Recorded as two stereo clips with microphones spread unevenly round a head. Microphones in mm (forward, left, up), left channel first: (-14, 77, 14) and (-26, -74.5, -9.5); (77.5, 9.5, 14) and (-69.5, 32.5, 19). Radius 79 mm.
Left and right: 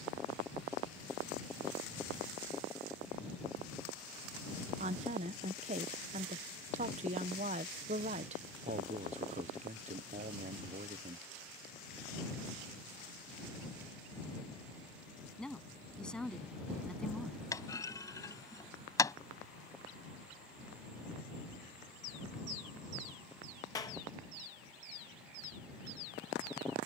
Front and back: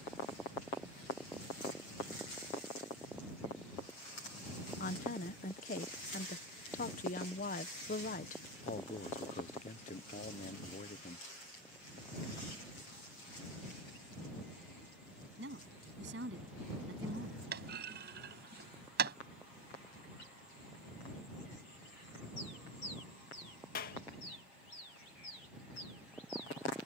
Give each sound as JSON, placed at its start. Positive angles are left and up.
{"t": 4.8, "sound": "a woman speaking", "azimuth_deg": -45}
{"t": 8.6, "sound": "a man speaking", "azimuth_deg": -50}
{"t": 15.4, "sound": "a woman speaking", "azimuth_deg": 170}
{"t": 17.5, "sound": "a clunk", "azimuth_deg": 155}
{"t": 23.8, "sound": "a clap", "azimuth_deg": 20}